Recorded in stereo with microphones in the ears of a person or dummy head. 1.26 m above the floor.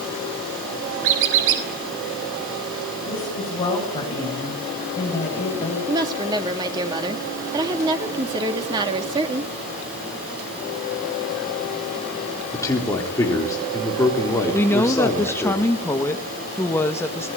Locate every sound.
1.0 s a squeak: 70° right (ahead or behind), 5 m
3.1 s a woman speaking: 25° left (ahead or behind), 9 m
5.9 s a woman speaking: 25° right (ahead or behind), 3 m
12.5 s a man speaking: 15° left (ahead or behind), 4 m
14.5 s a woman speaking: 10° left (ahead or behind), 1.6 m